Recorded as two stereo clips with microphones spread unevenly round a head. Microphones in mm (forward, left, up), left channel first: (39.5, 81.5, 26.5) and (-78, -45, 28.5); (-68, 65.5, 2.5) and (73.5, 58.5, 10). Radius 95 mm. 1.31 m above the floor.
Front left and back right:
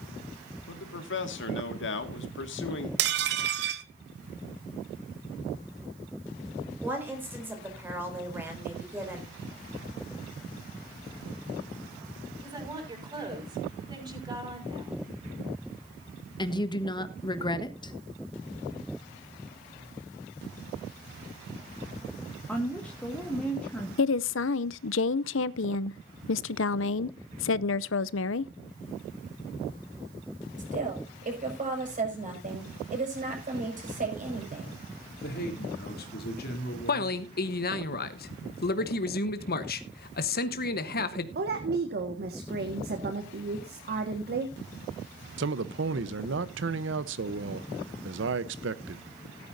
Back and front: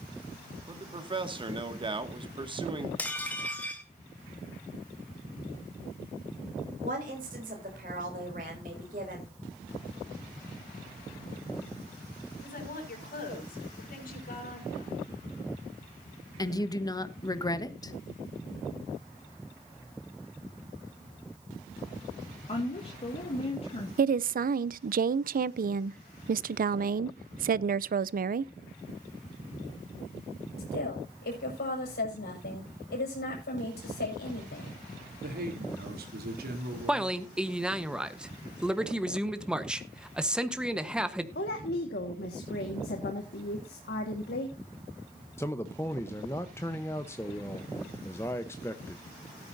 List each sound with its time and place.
0.7 s a man speaking: 55° left, 2 m
3.0 s dishes clattering: 100° right, 0.9 m
6.8 s a woman speaking: 55° right, 3.5 m
12.4 s a woman speaking: 160° left, 6.5 m
16.4 s a woman speaking: 110° left, 1.4 m
22.5 s a woman speaking: 130° left, 1.8 m
24.0 s a woman speaking: 25° left, 0.5 m
30.6 s a woman speaking: straight behind, 5.5 m
35.2 s a man speaking: 5° left, 3 m
36.9 s a man speaking: 80° left, 1.2 m
41.4 s a woman speaking: 160° right, 1.7 m
45.4 s a man speaking: 105° right, 0.8 m